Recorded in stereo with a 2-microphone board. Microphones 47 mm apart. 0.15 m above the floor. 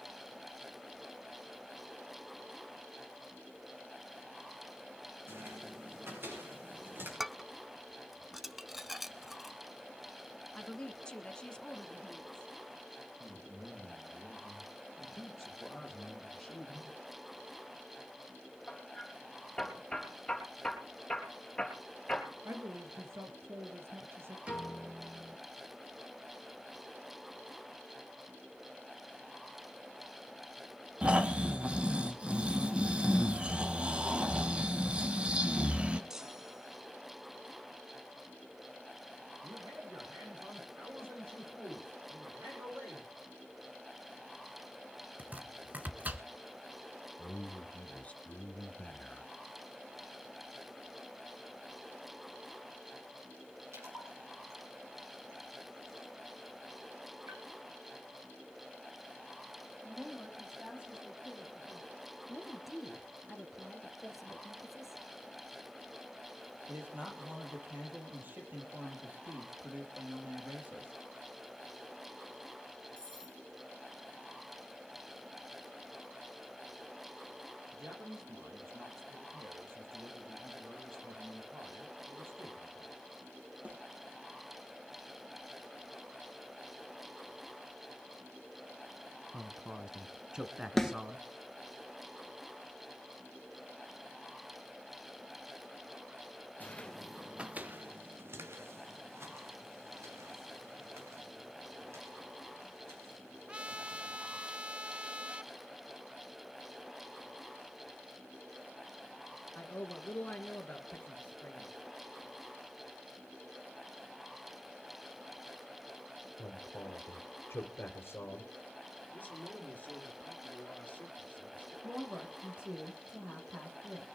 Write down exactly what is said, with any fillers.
I believe, too, that she is older than he is. I believe he felt cold as much as it did. It is not one of the tandem and shifting forms of speech produced by normal racers. The Japanese mind is not split hairs as to whether the emperor is heaven empire or a state empire. Oh, Clark can choke back a solid. Oh, what little I know about picking spring. One claw to choke back a solid. This alone will serve to popularize surface. More work you do to have past lift.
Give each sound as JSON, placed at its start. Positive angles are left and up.
{"t": 5.3, "sound": "footsteps", "side_deg": -60, "distance_m": 9.5}
{"t": 7.2, "sound": "dishes clattering", "side_deg": -5, "distance_m": 0.8}
{"t": 10.5, "sound": "a woman speaking", "side_deg": 20, "distance_m": 1.3}
{"t": 13.2, "sound": "a man speaking", "side_deg": 0, "distance_m": 6.0}
{"t": 18.7, "sound": "hammering", "side_deg": 15, "distance_m": 4.0}
{"t": 22.4, "sound": "a woman speaking", "side_deg": -60, "distance_m": 2.0}
{"t": 24.5, "sound": "a piano", "side_deg": -25, "distance_m": 5.0}
{"t": 31.0, "sound": "snoring", "side_deg": -25, "distance_m": 1.3}
{"t": 36.1, "sound": "a chime", "side_deg": -10, "distance_m": 1.2}
{"t": 39.4, "sound": "a man speaking", "side_deg": -60, "distance_m": 7.0}
{"t": 45.2, "sound": "chopping", "side_deg": -35, "distance_m": 1.5}
{"t": 47.2, "sound": "a man speaking", "side_deg": 30, "distance_m": 1.2}
{"t": 53.7, "sound": "a splash", "side_deg": -75, "distance_m": 6.0}
{"t": 59.8, "sound": "a woman speaking", "side_deg": -15, "distance_m": 6.5}
{"t": 62.3, "sound": "a woman speaking", "side_deg": -5, "distance_m": 2.5}
{"t": 66.7, "sound": "a man speaking", "side_deg": -45, "distance_m": 3.5}
{"t": 73.0, "sound": "cutlery clinking", "side_deg": 25, "distance_m": 5.0}
{"t": 77.7, "sound": "a man speaking", "side_deg": -60, "distance_m": 5.0}
{"t": 83.7, "sound": "a snare drum", "side_deg": -35, "distance_m": 3.0}
{"t": 89.3, "sound": "a man speaking", "side_deg": -15, "distance_m": 1.6}
{"t": 90.8, "sound": "a snare drum", "side_deg": 10, "distance_m": 0.6}
{"t": 96.6, "sound": "footsteps", "side_deg": 40, "distance_m": 0.9}
{"t": 103.5, "sound": "a trumpet", "side_deg": -25, "distance_m": 0.5}
{"t": 109.5, "sound": "a man speaking", "side_deg": 35, "distance_m": 2.5}
{"t": 116.4, "sound": "a man speaking", "side_deg": 55, "distance_m": 2.5}
{"t": 119.1, "sound": "a man speaking", "side_deg": 40, "distance_m": 3.0}
{"t": 121.8, "sound": "a woman speaking", "side_deg": -30, "distance_m": 4.5}